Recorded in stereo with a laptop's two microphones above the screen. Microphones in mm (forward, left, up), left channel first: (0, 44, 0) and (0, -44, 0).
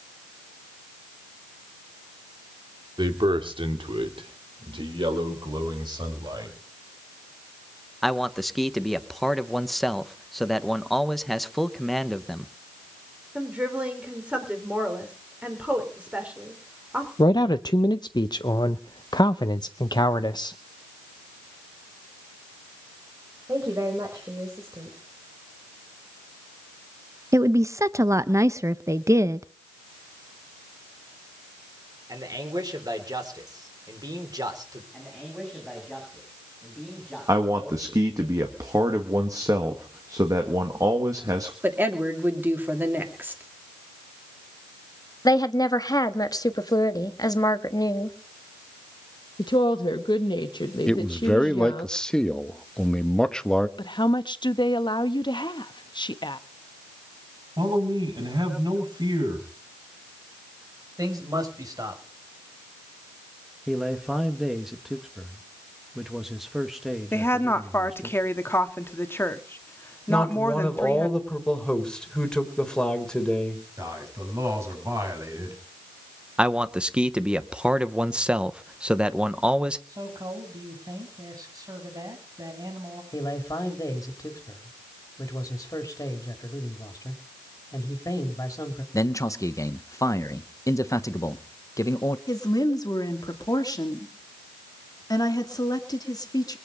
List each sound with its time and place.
3.0 s a man speaking: 55° right (ahead or behind), 2.5 m
8.0 s a man speaking: centre (ahead or behind), 0.8 m
13.3 s a woman speaking: 15° right (ahead or behind), 4 m
17.2 s a man speaking: 55° left (ahead or behind), 0.6 m
23.5 s a woman speaking: 35° right (ahead or behind), 4.5 m
27.3 s a woman speaking: 35° right (ahead or behind), 0.6 m
32.1 s a man speaking: 45° right (ahead or behind), 3 m
34.9 s a man speaking: 5° right (ahead or behind), 7.5 m
37.3 s a man speaking: 40° right (ahead or behind), 1.2 m
41.6 s a woman speaking: 20° right (ahead or behind), 2.5 m
45.2 s a woman speaking: 45° left (ahead or behind), 1.3 m
49.4 s a woman speaking: 60° left (ahead or behind), 1.3 m
50.9 s a man speaking: 10° left (ahead or behind), 1.1 m
53.8 s a woman speaking: 60° left (ahead or behind), 1.0 m
57.6 s a man speaking: 60° right (ahead or behind), 6 m
61.0 s a man speaking: 45° right (ahead or behind), 5.5 m
63.7 s a man speaking: centre (ahead or behind), 1.0 m
67.1 s a woman speaking: 25° left (ahead or behind), 1.6 m
70.1 s a man speaking: 10° left (ahead or behind), 3 m
73.8 s a man speaking: 35° right (ahead or behind), 7.5 m
76.4 s a man speaking: 10° right (ahead or behind), 0.9 m
79.9 s a man speaking: 45° right (ahead or behind), 6.5 m
83.1 s a man speaking: 35° left (ahead or behind), 2.5 m
88.9 s a man speaking: 40° left (ahead or behind), 0.9 m
92.3 s a woman speaking: 45° left (ahead or behind), 2 m